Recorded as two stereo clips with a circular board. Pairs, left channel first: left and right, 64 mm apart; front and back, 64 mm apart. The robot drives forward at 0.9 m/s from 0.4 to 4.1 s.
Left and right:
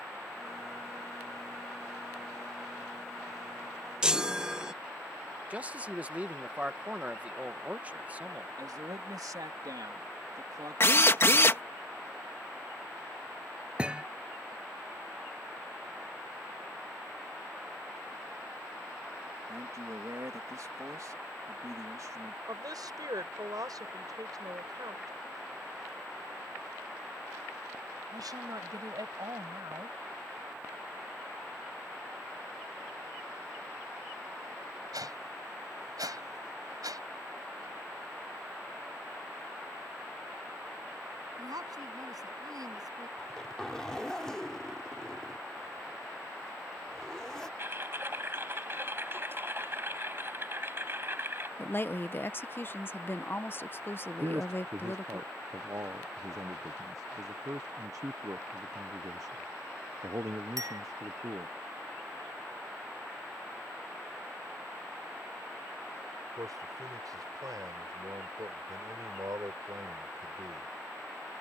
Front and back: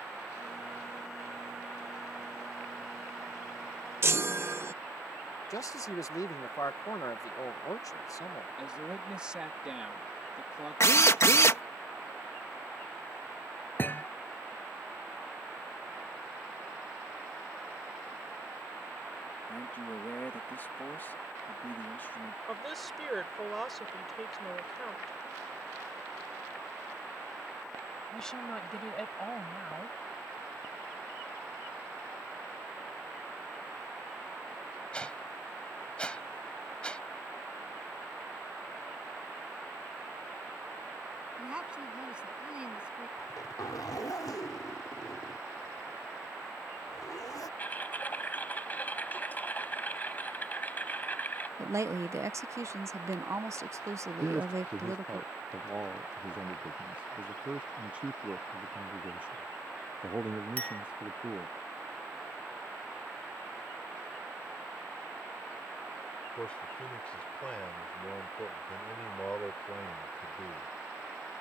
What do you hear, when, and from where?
4.0 s a chime: 160° right
5.5 s a man speaking: 25° right
8.6 s a man speaking: 105° right
10.8 s a drill: 40° left
13.8 s a thud: 30° right
19.5 s a man speaking: 60° right
22.5 s a woman speaking: 90° right
28.1 s a woman speaking: 80° right
34.9 s a whoosh: 75° right
41.4 s a woman speaking: 105° right
43.2 s a zipper: 10° left
47.6 s typing on a keyboard: 55° right
51.6 s a woman speaking: 145° left
54.2 s a man speaking: 115° right
60.6 s a clink: 65° right
66.4 s a man speaking: 75° right